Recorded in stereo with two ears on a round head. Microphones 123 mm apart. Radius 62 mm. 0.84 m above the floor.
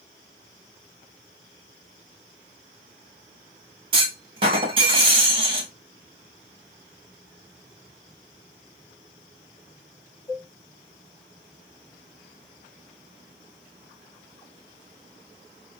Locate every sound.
3.9 s a clunk: 40° right (ahead or behind), 0.9 m
10.3 s a cowbell: 25° left (ahead or behind), 1.2 m